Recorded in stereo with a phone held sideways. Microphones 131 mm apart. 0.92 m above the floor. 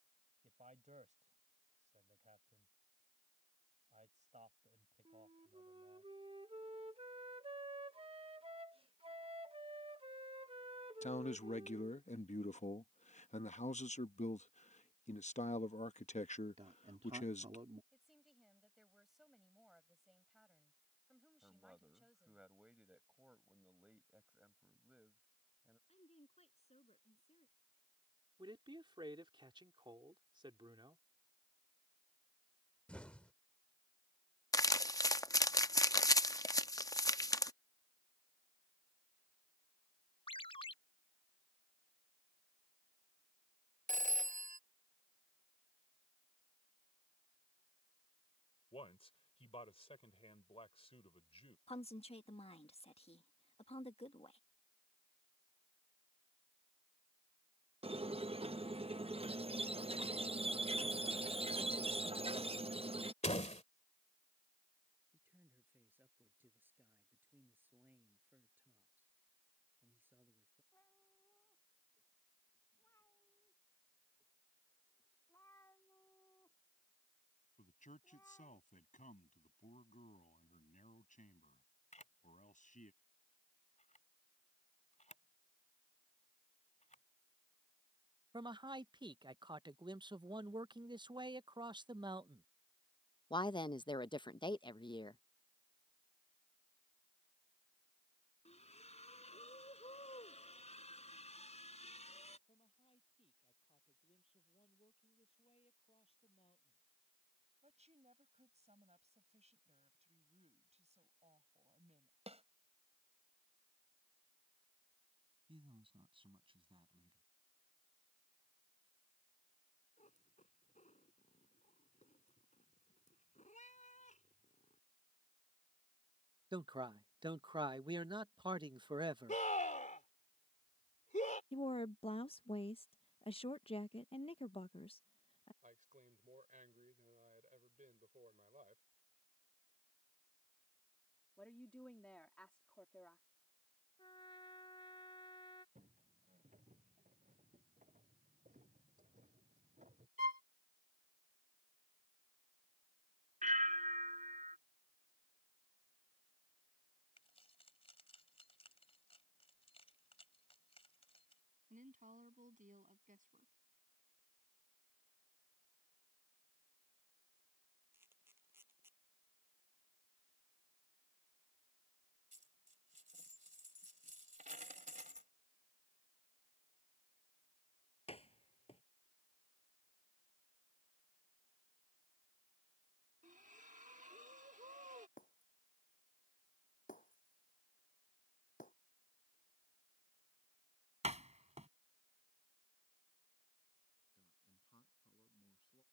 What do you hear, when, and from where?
0.4 s a man speaking: 65° right (ahead or behind)
5.0 s a flute: 45° right (ahead or behind)
11.0 s a man speaking: 60° left (ahead or behind)
16.6 s a man speaking: 55° right (ahead or behind)
17.9 s a woman speaking: centre (ahead or behind)
21.4 s a man speaking: 10° right (ahead or behind)
25.9 s a woman speaking: 55° left (ahead or behind)
28.4 s a man speaking: 35° right (ahead or behind)
32.9 s an explosion: 10° left (ahead or behind)
34.5 s crumpling: 25° left (ahead or behind)
40.3 s a ringtone: 40° left (ahead or behind)
43.9 s a phone ringing: 80° right
48.7 s a man speaking: 50° left (ahead or behind)
51.7 s a woman speaking: 50° left (ahead or behind)
57.8 s a squeak: 50° right (ahead or behind)
63.2 s a door slam: 60° left (ahead or behind)
65.1 s a man speaking: 15° right (ahead or behind)
70.7 s a cat meowing: 20° left (ahead or behind)
77.6 s a man speaking: 75° left (ahead or behind)
81.9 s a camera shutter: 65° left (ahead or behind)
88.3 s a man speaking: 35° right (ahead or behind)
93.3 s a woman speaking: 35° left (ahead or behind)
98.5 s a splash: 55° left (ahead or behind)
102.5 s a man speaking: 50° left (ahead or behind)
107.6 s a woman speaking: 55° right (ahead or behind)
112.3 s a snare drum: 55° right (ahead or behind)
115.5 s a man speaking: 40° right (ahead or behind)
120.0 s a cat meowing: 65° left (ahead or behind)
126.5 s a man speaking: 35° right (ahead or behind)
129.3 s a scream: 70° left (ahead or behind)
131.5 s a woman speaking: 45° left (ahead or behind)
135.6 s a man speaking: 80° right
141.4 s a woman speaking: 10° left (ahead or behind)
144.0 s a trumpet: 40° left (ahead or behind)
145.8 s footsteps: 70° right (ahead or behind)
150.2 s a violin: 85° right
153.4 s a bell: 75° right (ahead or behind)
157.2 s keys jangling: 50° left (ahead or behind)
161.7 s a woman speaking: 80° right
167.9 s a camera shutter: 15° right (ahead or behind)
172.3 s a dropped coin: 70° right (ahead or behind)
178.1 s a door slam: 50° left (ahead or behind)
183.2 s a splash: 75° right (ahead or behind)
185.2 s breaking glass: 85° left
191.0 s a door slam: 55° right (ahead or behind)
194.2 s a man speaking: 40° left (ahead or behind)